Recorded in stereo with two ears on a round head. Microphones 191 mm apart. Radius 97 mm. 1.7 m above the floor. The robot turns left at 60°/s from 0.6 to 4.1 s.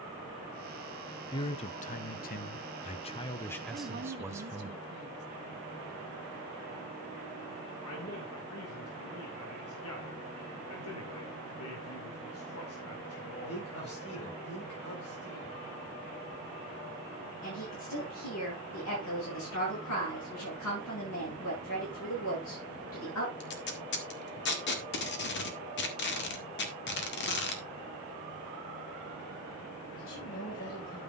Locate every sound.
1.3 s a man speaking: 150° left, 0.8 m; by 4.7 s 20° right, 0.8 m
3.7 s a woman speaking: 30° right (ahead or behind), 1.8 m; by 5.3 s 55° right (ahead or behind), 1.8 m
7.8 s a man speaking: 70° left (ahead or behind), 2.5 m
13.5 s a man speaking: 70° left (ahead or behind), 6 m
17.4 s a woman speaking: 80° left, 7.5 m
23.4 s tape being pulled: 55° left (ahead or behind), 1.9 m
30.0 s a woman speaking: 65° left (ahead or behind), 4 m